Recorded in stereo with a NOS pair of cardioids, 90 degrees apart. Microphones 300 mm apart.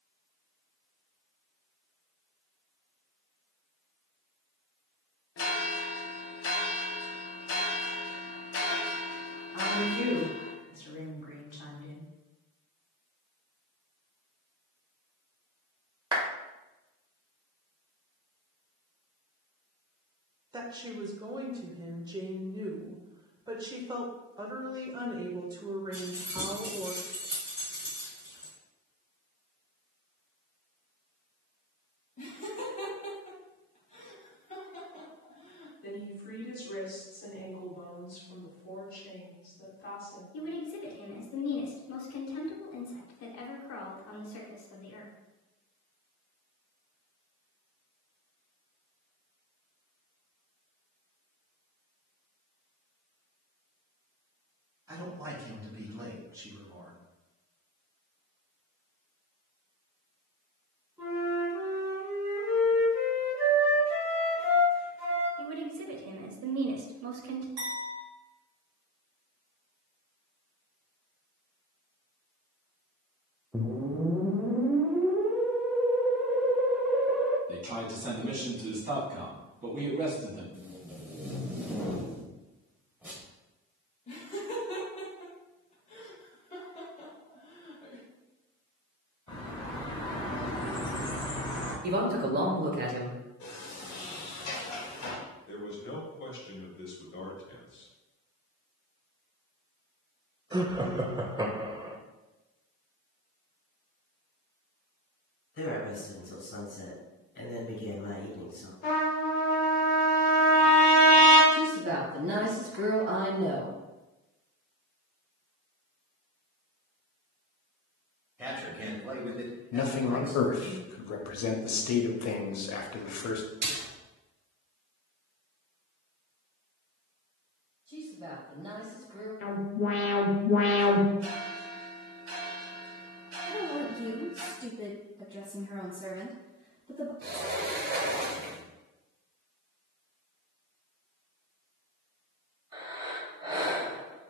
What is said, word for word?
How are you? Mister Raymond Green chimed in. That she was going to him, Jane knew, but she felt utterly unable to arrange how or Then he freed his wrists and ankle bones from the four chains that fastened. You would exhibit him as the meanest, most contemptible insect that ever crawled on the surface of the earth. I don't like him to be late, she remarked. You would exhibit him as the meanest, most cont- They tried to send a mission to the Stavka, but we arrested them. Ivan took a long look at him. There was no question of this with our tents. There I rested until sunset, and then began my evening song. She's about the nicest girl I know. Catcher can't play with it. Nothing on earth could represent the state of things after the first. She's about the nicest girl. Wow, wow. I don't want you, stupid, addressing her own servant, but the.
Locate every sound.
5.4 s a bell: 50° left, 0.9 m
9.5 s a woman speaking: 40° left, 1.5 m
16.1 s a clap: 15° right, 1.0 m
20.5 s a woman speaking: 15° right, 0.7 m
25.9 s keys jangling: 20° right, 2.0 m
32.2 s laughter: 25° left, 1.0 m
35.8 s a woman speaking: 40° left, 1.5 m
40.3 s a woman speaking: 60° left, 0.9 m
54.9 s a man speaking: 10° right, 1.3 m
61.0 s a flute: 10° right, 1.6 m
65.4 s a woman speaking: 55° right, 0.8 m
67.6 s a clink: 70° right, 1.8 m
73.5 s a whoosh: straight ahead, 0.5 m
77.5 s a man speaking: 25° right, 1.5 m
80.5 s tape being pulled: 5° right, 0.7 m
84.1 s laughter: 25° left, 1.0 m
89.3 s a bird: 15° left, 1.0 m
91.8 s a man speaking: 35° right, 0.8 m
93.4 s a sliding door: 60° left, 1.0 m
95.5 s a man speaking: 40° left, 1.0 m
100.5 s laughter: 15° right, 0.6 m
105.6 s a man speaking: 40° left, 1.7 m
108.8 s a trumpet: 40° left, 1.2 m
111.5 s a woman speaking: 50° right, 1.4 m
118.4 s a man speaking: 5° right, 1.4 m
119.7 s a man speaking: 65° left, 0.7 m
123.6 s a splash: 40° right, 0.9 m
127.9 s a woman speaking: 15° right, 1.8 m
129.4 s an alarm: 45° left, 0.7 m
131.2 s a bell: 70° right, 2.0 m
133.5 s a woman speaking: 20° right, 1.9 m
137.2 s a sliding door: 30° right, 0.7 m
142.7 s breathing: 15° right, 0.7 m